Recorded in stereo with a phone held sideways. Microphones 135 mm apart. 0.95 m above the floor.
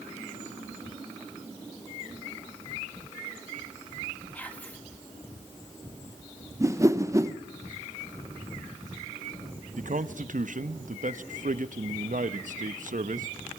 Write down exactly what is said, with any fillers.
The Constitution, the best frigate in the United States service,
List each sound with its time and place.
4.3 s whispering: 10° left (ahead or behind), 1.5 m
6.6 s a whoosh: 20° right (ahead or behind), 0.8 m
9.8 s a man speaking: 70° right (ahead or behind), 0.8 m